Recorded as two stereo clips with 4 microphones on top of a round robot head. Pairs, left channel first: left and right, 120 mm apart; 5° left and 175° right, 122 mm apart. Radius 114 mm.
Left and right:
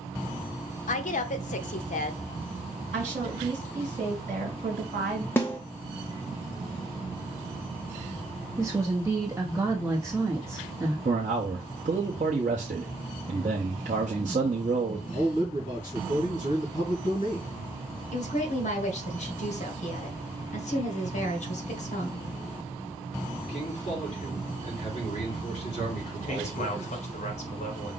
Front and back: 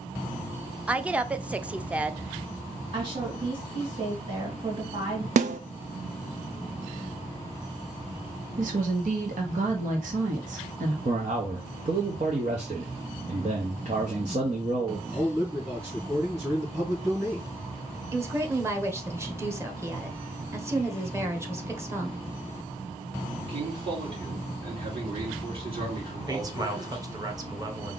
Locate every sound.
0.9 s a woman speaking: 105° left, 0.6 m
2.9 s a woman speaking: 120° right, 1.7 m
5.4 s a snare drum: 165° left, 0.5 m
8.6 s a woman speaking: 160° right, 1.1 m
11.1 s a man speaking: 125° right, 0.6 m
15.1 s a man speaking: 120° left, 2.5 m
18.1 s a woman speaking: 115° left, 1.3 m
23.4 s a man speaking: 145° left, 3.5 m
26.3 s a man speaking: 125° left, 1.4 m